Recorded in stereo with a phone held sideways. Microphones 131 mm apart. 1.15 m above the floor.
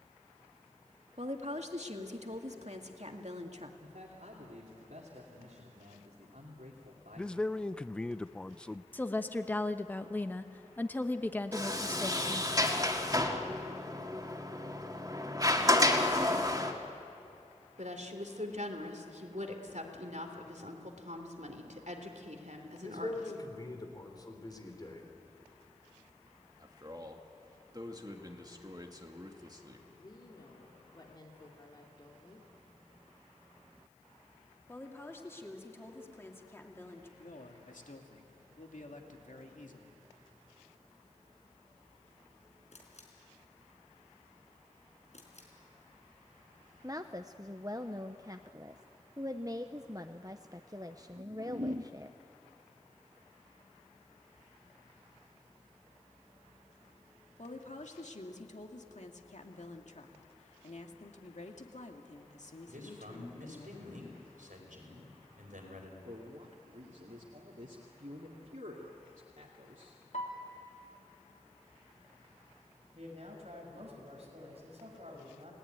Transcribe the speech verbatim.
While he polished the shoes, he told his plans to Captain Bill and Truck. In fact, I believe the best definition of love is the ungrateful life. It is very inconvenient upon so... Sylvester dallied about Lena until he began to make mistakes. But as she was so generous, he would accept enough of his Uncle Tom's money to educate him as an artist. It's hardly convenient upon so busy a day. After all, those who had been destroyed so ruthlessly. We know what men folk are like, don't we? While he polished the shoes, he told his plans to Captain Bill and Truck. No, I still think we'll be elected very easily. Malthus was a well-known capitalist who had made his money by speculation in railway shares. While he polished the shoes, he told his plans to Captain Bill and Truck, and asked them to be ready to fly with him as soon as he returned. It's from Miss Bingley, said Jean, and then read it. For what reason is all this fume and fury, Miss Echoes? We have now tried most of our space, and so far we have not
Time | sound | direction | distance
1.2 | a woman speaking | 60° right (ahead or behind) | 2 m
3.8 | a man speaking | 85° right | 3 m
7.2 | a man speaking | 5° left (ahead or behind) | 0.6 m
8.9 | a woman speaking | 15° left (ahead or behind) | 1.2 m
11.5 | a sliding door | 25° right (ahead or behind) | 2.0 m
17.8 | a woman speaking | 65° right (ahead or behind) | 3 m
22.8 | a man speaking | 30° left (ahead or behind) | 3.5 m
26.6 | a man speaking | 30° right (ahead or behind) | 2.5 m
29.9 | a woman speaking | 35° left (ahead or behind) | 3 m
34.7 | a woman speaking | 20° left (ahead or behind) | 2.5 m
37.2 | a man speaking | 75° left (ahead or behind) | 2.5 m
42.7 | a camera shutter | 60° left (ahead or behind) | 4 m
46.8 | a woman speaking | 25° right (ahead or behind) | 0.7 m
51.2 | a whoosh | 75° right (ahead or behind) | 1.3 m
57.4 | a woman speaking | 65° left (ahead or behind) | 2 m
62.7 | a man speaking | 85° right | 5 m
66.0 | a man speaking | 75° right (ahead or behind) | 2 m
70.1 | a piano | 65° left (ahead or behind) | 3 m
73.0 | a man speaking | 50° right (ahead or behind) | 6 m